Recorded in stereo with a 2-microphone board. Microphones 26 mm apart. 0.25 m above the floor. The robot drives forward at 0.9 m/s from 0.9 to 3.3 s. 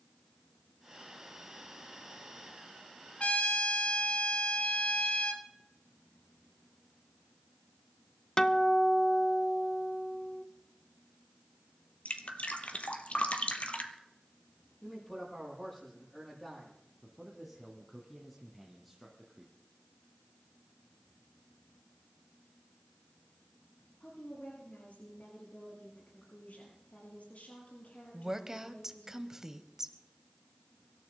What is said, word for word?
We may put up our horses and earn a dime. The foot of this hill, Mukoki and his companions struck the creek. Hope you will recognize the inevitability of the conclusion, that it is the shocking character... Workout complete.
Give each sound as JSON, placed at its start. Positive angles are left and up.
{"t": 3.2, "sound": "a trumpet", "side_deg": 60, "distance_m": 1.5}
{"t": 8.4, "sound": "a guitar", "side_deg": 25, "distance_m": 0.5}
{"t": 12.1, "sound": "dripping", "side_deg": 55, "distance_m": 1.3}
{"t": 14.8, "sound": "a man speaking", "side_deg": 15, "distance_m": 7.5}
{"t": 17.0, "sound": "a man speaking", "side_deg": 5, "distance_m": 2.0}
{"t": 24.0, "sound": "a woman speaking", "side_deg": 70, "distance_m": 6.5}
{"t": 28.1, "sound": "a woman speaking", "side_deg": -20, "distance_m": 1.0}